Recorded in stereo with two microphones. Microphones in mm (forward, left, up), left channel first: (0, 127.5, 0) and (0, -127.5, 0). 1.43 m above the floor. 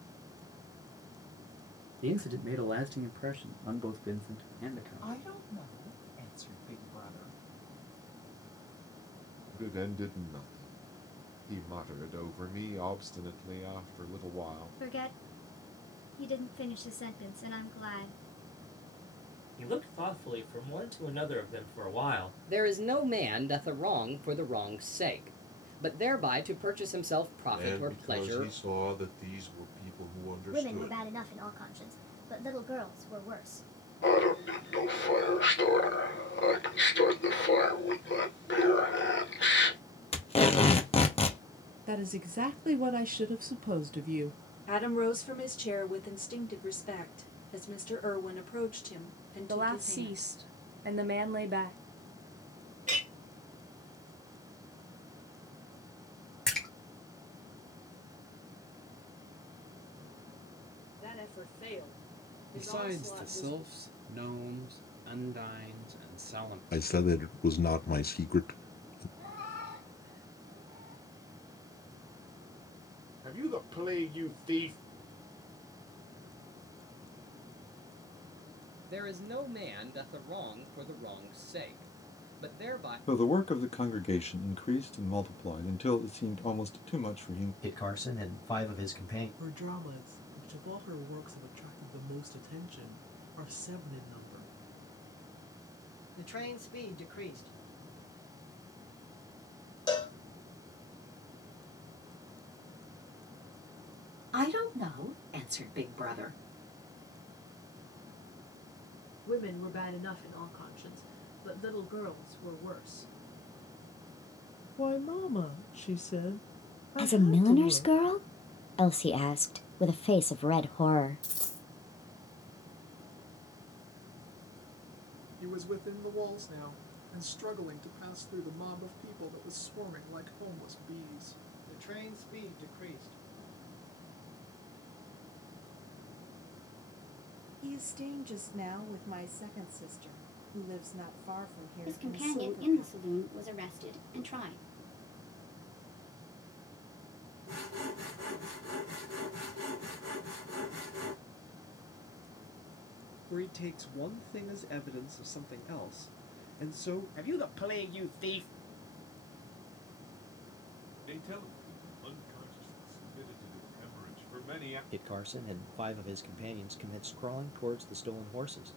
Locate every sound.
2.0 s a man speaking: 70° right (ahead or behind), 1.2 m; by 5.2 s 10° left (ahead or behind), 1.5 m
5.0 s a woman speaking: 15° left (ahead or behind), 2 m
9.5 s a man speaking: 15° right (ahead or behind), 0.7 m
14.8 s a woman speaking: 60° left (ahead or behind), 1.1 m
19.6 s a man speaking: 30° left (ahead or behind), 2 m
22.5 s a man speaking: 35° right (ahead or behind), 0.8 m
27.5 s a man speaking: 50° right (ahead or behind), 1.6 m
30.5 s a woman speaking: 10° right (ahead or behind), 1.2 m
34.0 s laughter: 50° left (ahead or behind), 0.8 m
40.1 s tape being pulled: 25° left (ahead or behind), 0.7 m
41.9 s a woman speaking: 35° right (ahead or behind), 0.7 m
44.7 s a woman speaking: 35° left (ahead or behind), 1.6 m
49.5 s a woman speaking: 45° right (ahead or behind), 0.6 m
52.9 s a clink: 30° right (ahead or behind), 0.8 m
56.5 s a splash: 5° left (ahead or behind), 1.3 m
61.0 s a woman speaking: 30° left (ahead or behind), 1.6 m
62.5 s a man speaking: 40° right (ahead or behind), 0.6 m
66.7 s a man speaking: 40° left (ahead or behind), 0.5 m
69.2 s a cat meowing: 45° right (ahead or behind), 1.9 m
73.2 s a man speaking: 20° right (ahead or behind), 1.0 m
78.9 s a man speaking: 40° right (ahead or behind), 0.8 m
83.1 s a man speaking: 25° left (ahead or behind), 0.7 m
87.6 s a man speaking: 15° left (ahead or behind), 2 m
89.4 s a woman speaking: 70° right (ahead or behind), 1.1 m
96.2 s a man speaking: 80° left, 1.7 m
99.9 s a cowbell: 20° left (ahead or behind), 1.1 m
104.3 s a woman speaking: 45° right (ahead or behind), 1.5 m
109.3 s a woman speaking: 80° left, 1.1 m
114.8 s a woman speaking: 30° left (ahead or behind), 0.6 m
117.0 s a woman speaking: 25° left (ahead or behind), 0.5 m
121.2 s a dropped coin: 20° left (ahead or behind), 2.5 m
125.4 s a woman speaking: 65° right (ahead or behind), 0.8 m
131.7 s a man speaking: 55° left (ahead or behind), 1.6 m
137.6 s a woman speaking: 35° right (ahead or behind), 0.8 m
141.9 s a woman speaking: 25° right (ahead or behind), 1.2 m
147.5 s sawing: 85° right, 1.5 m
153.3 s a man speaking: 45° left (ahead or behind), 0.9 m
157.2 s a man speaking: 55° left (ahead or behind), 0.7 m
161.1 s a man speaking: 25° right (ahead or behind), 1.6 m
164.9 s a man speaking: 25° right (ahead or behind), 0.5 m